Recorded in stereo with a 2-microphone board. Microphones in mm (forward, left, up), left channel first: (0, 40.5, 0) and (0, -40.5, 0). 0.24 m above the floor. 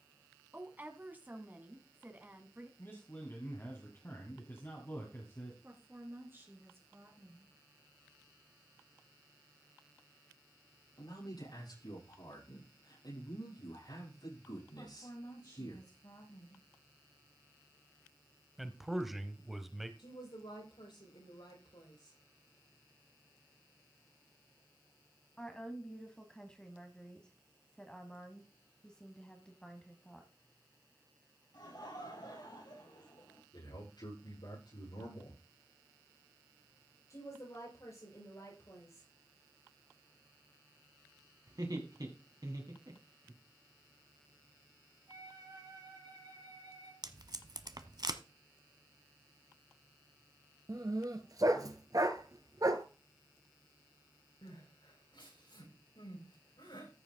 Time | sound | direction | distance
0.5 | a woman speaking | 25° right (ahead or behind) | 1.9 m
2.8 | a man speaking | 30° left (ahead or behind) | 2 m
5.6 | a woman speaking | 30° right (ahead or behind) | 3.5 m
11.0 | a man speaking | 60° left (ahead or behind) | 8.5 m
14.8 | a woman speaking | 50° left (ahead or behind) | 2.5 m
18.6 | a man speaking | centre (ahead or behind) | 1.0 m
20.0 | a woman speaking | 80° left | 7 m
25.4 | a woman speaking | 10° left (ahead or behind) | 1.4 m
31.5 | laughter | 60° left (ahead or behind) | 6.5 m
33.5 | a man speaking | 70° left (ahead or behind) | 9 m
37.1 | a woman speaking | 40° left (ahead or behind) | 6.5 m
41.5 | laughter | 50° right (ahead or behind) | 2.5 m
45.1 | a flute | 60° right (ahead or behind) | 4.5 m
47.0 | tape being pulled | 60° right (ahead or behind) | 0.9 m
50.7 | a dog barking | 50° right (ahead or behind) | 1.2 m
54.4 | crying | 85° left | 8 m